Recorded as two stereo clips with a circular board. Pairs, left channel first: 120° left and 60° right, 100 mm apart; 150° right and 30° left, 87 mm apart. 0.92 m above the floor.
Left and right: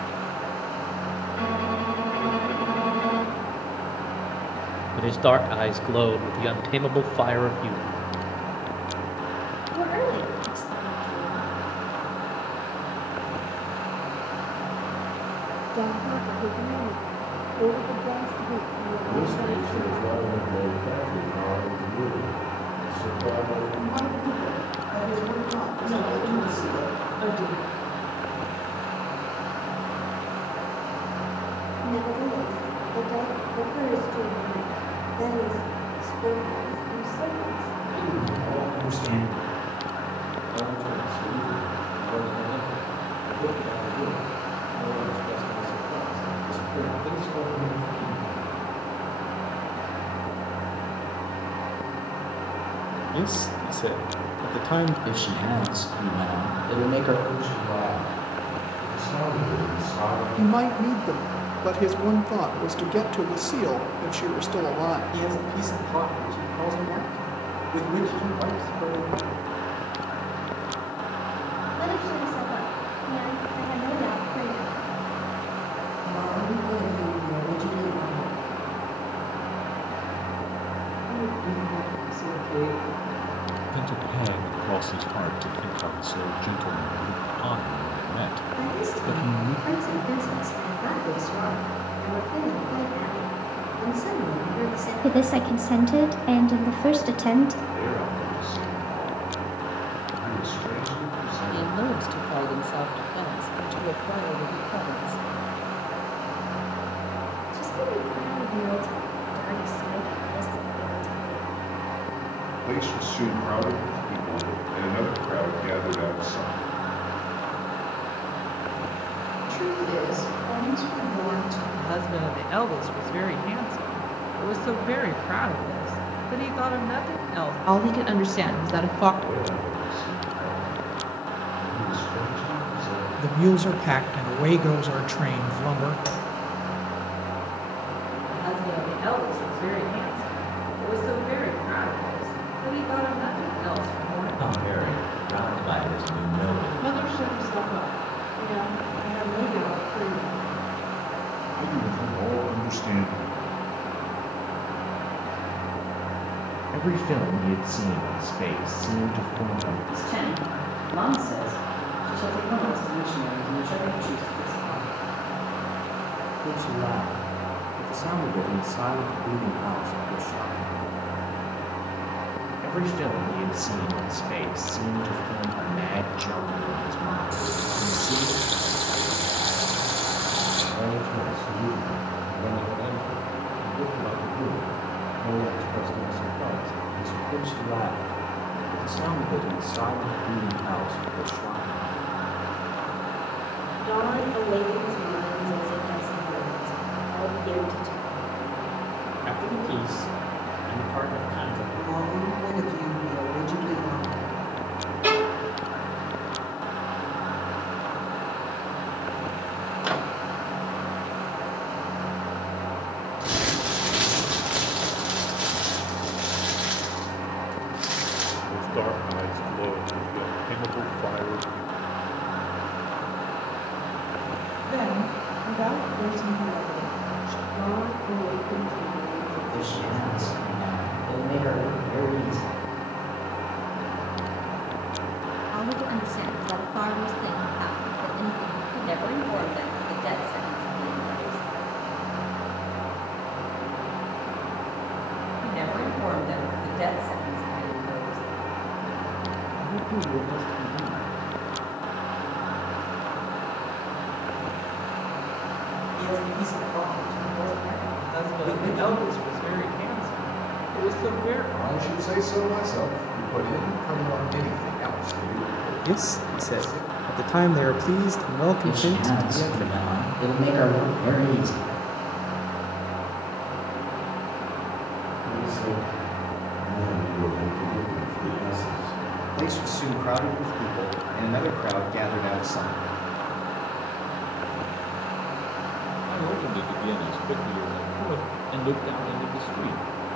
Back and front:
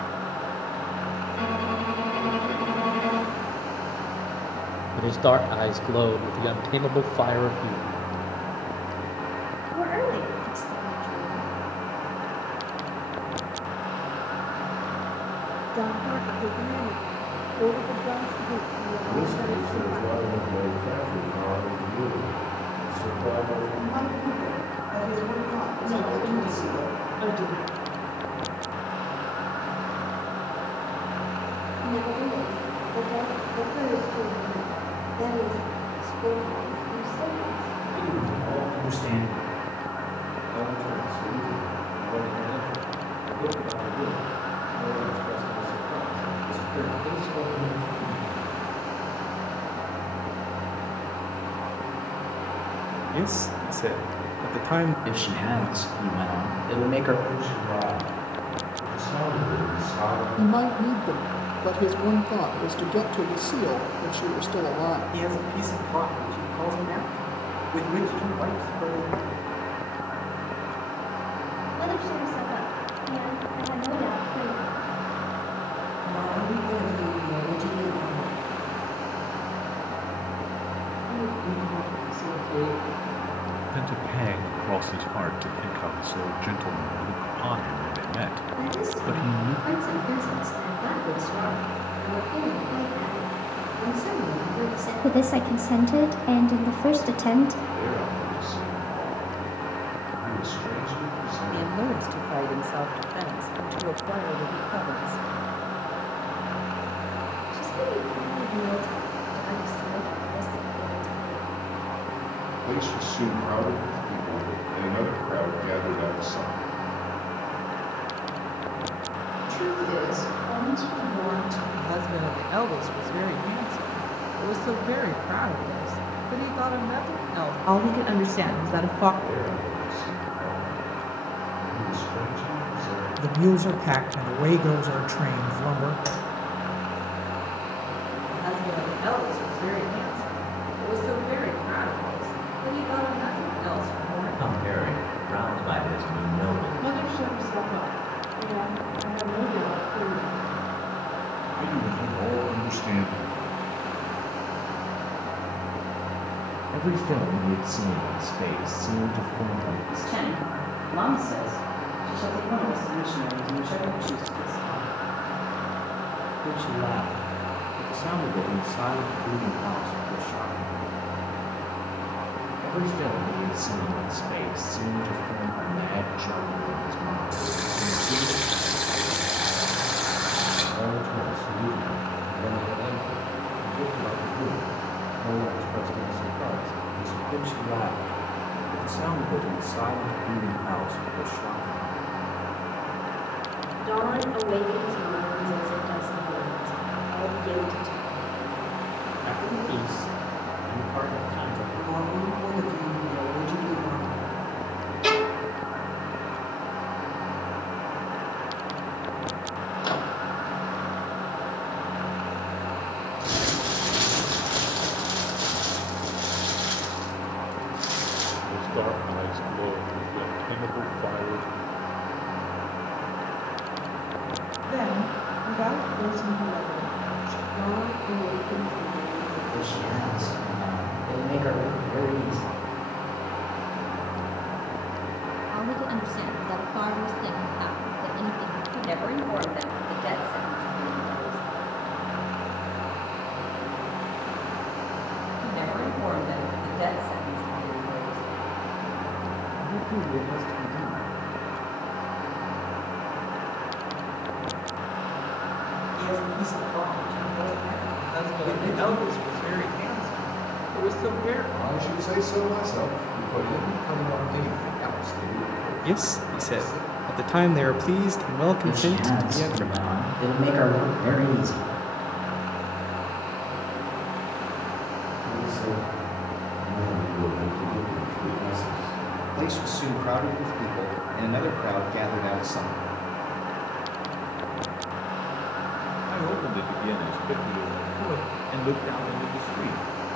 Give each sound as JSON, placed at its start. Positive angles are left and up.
{"t": 1.3, "sound": "a violin", "azimuth_deg": 10, "distance_m": 3.0}
{"t": 5.0, "sound": "a man speaking", "azimuth_deg": -160, "distance_m": 0.5}
{"t": 9.7, "sound": "a woman speaking", "azimuth_deg": 90, "distance_m": 1.6}
{"t": 15.7, "sound": "a woman speaking", "azimuth_deg": -45, "distance_m": 0.6}
{"t": 19.0, "sound": "a man speaking", "azimuth_deg": 80, "distance_m": 4.0}
{"t": 23.8, "sound": "a woman speaking", "azimuth_deg": 95, "distance_m": 6.0}
{"t": 25.8, "sound": "a woman speaking", "azimuth_deg": 10, "distance_m": 3.5}
{"t": 31.8, "sound": "a woman speaking", "azimuth_deg": 70, "distance_m": 3.5}
{"t": 37.9, "sound": "a man speaking", "azimuth_deg": -15, "distance_m": 2.5}
{"t": 40.5, "sound": "a man speaking", "azimuth_deg": -30, "distance_m": 5.0}
{"t": 47.0, "sound": "a man speaking", "azimuth_deg": 20, "distance_m": 5.0}
{"t": 53.1, "sound": "a man speaking", "azimuth_deg": 90, "distance_m": 0.6}
{"t": 55.0, "sound": "a man speaking", "azimuth_deg": -45, "distance_m": 1.2}
{"t": 57.2, "sound": "a man speaking", "azimuth_deg": 75, "distance_m": 4.5}
{"t": 60.4, "sound": "a woman speaking", "azimuth_deg": -145, "distance_m": 0.8}
{"t": 65.1, "sound": "a man speaking", "azimuth_deg": -30, "distance_m": 1.5}
{"t": 69.1, "sound": "tapping", "azimuth_deg": -90, "distance_m": 0.8}
{"t": 71.8, "sound": "a woman speaking", "azimuth_deg": 175, "distance_m": 2.0}
{"t": 76.0, "sound": "a woman speaking", "azimuth_deg": -15, "distance_m": 4.5}
{"t": 81.1, "sound": "a woman speaking", "azimuth_deg": 180, "distance_m": 2.0}
{"t": 83.7, "sound": "a man speaking", "azimuth_deg": 100, "distance_m": 0.5}
{"t": 88.6, "sound": "a woman speaking", "azimuth_deg": 70, "distance_m": 2.5}
{"t": 95.0, "sound": "a woman speaking", "azimuth_deg": -125, "distance_m": 0.6}
{"t": 97.7, "sound": "a man speaking", "azimuth_deg": 50, "distance_m": 2.5}
{"t": 101.5, "sound": "a woman speaking", "azimuth_deg": 95, "distance_m": 0.7}
{"t": 107.5, "sound": "a woman speaking", "azimuth_deg": 180, "distance_m": 1.8}
{"t": 112.7, "sound": "a man speaking", "azimuth_deg": 50, "distance_m": 1.9}
{"t": 119.4, "sound": "a woman speaking", "azimuth_deg": 80, "distance_m": 5.5}
{"t": 121.8, "sound": "a woman speaking", "azimuth_deg": 45, "distance_m": 0.6}
{"t": 127.7, "sound": "a woman speaking", "azimuth_deg": 20, "distance_m": 0.8}
{"t": 129.2, "sound": "a man speaking", "azimuth_deg": -25, "distance_m": 3.0}
{"t": 133.2, "sound": "a man speaking", "azimuth_deg": 35, "distance_m": 0.6}
{"t": 136.1, "sound": "tapping", "azimuth_deg": 85, "distance_m": 1.6}
{"t": 138.3, "sound": "a woman speaking", "azimuth_deg": 50, "distance_m": 3.5}
{"t": 144.4, "sound": "a man speaking", "azimuth_deg": 100, "distance_m": 2.5}
{"t": 146.8, "sound": "a woman speaking", "azimuth_deg": 40, "distance_m": 3.0}
{"t": 151.6, "sound": "a man speaking", "azimuth_deg": -15, "distance_m": 1.3}
{"t": 156.7, "sound": "a man speaking", "azimuth_deg": 45, "distance_m": 0.9}
{"t": 159.9, "sound": "a man speaking", "azimuth_deg": 10, "distance_m": 5.0}
{"t": 166.4, "sound": "a man speaking", "azimuth_deg": -90, "distance_m": 1.0}
{"t": 172.6, "sound": "a man speaking", "azimuth_deg": 25, "distance_m": 1.7}
{"t": 177.3, "sound": "a running tap", "azimuth_deg": -45, "distance_m": 2.5}
{"t": 180.8, "sound": "a man speaking", "azimuth_deg": -25, "distance_m": 4.0}
{"t": 187.3, "sound": "a man speaking", "azimuth_deg": 150, "distance_m": 1.5}
{"t": 193.8, "sound": "a woman speaking", "azimuth_deg": 110, "distance_m": 2.0}
{"t": 199.2, "sound": "a man speaking", "azimuth_deg": 20, "distance_m": 2.0}
{"t": 201.8, "sound": "a woman speaking", "azimuth_deg": 25, "distance_m": 2.5}
{"t": 205.0, "sound": "a violin", "azimuth_deg": -40, "distance_m": 0.8}
{"t": 209.8, "sound": "a microwave", "azimuth_deg": -135, "distance_m": 0.8}
{"t": 213.2, "sound": "crumpling", "azimuth_deg": 20, "distance_m": 1.9}
{"t": 218.4, "sound": "a man speaking", "azimuth_deg": 60, "distance_m": 0.7}
{"t": 224.7, "sound": "a woman speaking", "azimuth_deg": -20, "distance_m": 2.5}
{"t": 227.5, "sound": "a woman speaking", "azimuth_deg": 175, "distance_m": 1.5}
{"t": 229.5, "sound": "a man speaking", "azimuth_deg": 105, "distance_m": 3.0}
{"t": 235.5, "sound": "a woman speaking", "azimuth_deg": 0, "distance_m": 0.9}
{"t": 238.7, "sound": "a woman speaking", "azimuth_deg": 135, "distance_m": 2.5}
{"t": 245.4, "sound": "a woman speaking", "azimuth_deg": 25, "distance_m": 5.0}
{"t": 249.6, "sound": "a man speaking", "azimuth_deg": 135, "distance_m": 1.1}
{"t": 256.0, "sound": "a man speaking", "azimuth_deg": 55, "distance_m": 5.5}
{"t": 258.0, "sound": "a woman speaking", "azimuth_deg": 125, "distance_m": 2.5}
{"t": 261.5, "sound": "a man speaking", "azimuth_deg": 175, "distance_m": 2.0}
{"t": 265.8, "sound": "a man speaking", "azimuth_deg": 110, "distance_m": 0.6}
{"t": 268.6, "sound": "a man speaking", "azimuth_deg": 85, "distance_m": 2.0}
{"t": 275.2, "sound": "a man speaking", "azimuth_deg": 75, "distance_m": 5.5}
{"t": 279.4, "sound": "a man speaking", "azimuth_deg": 70, "distance_m": 1.8}
{"t": 286.1, "sound": "a man speaking", "azimuth_deg": 150, "distance_m": 0.8}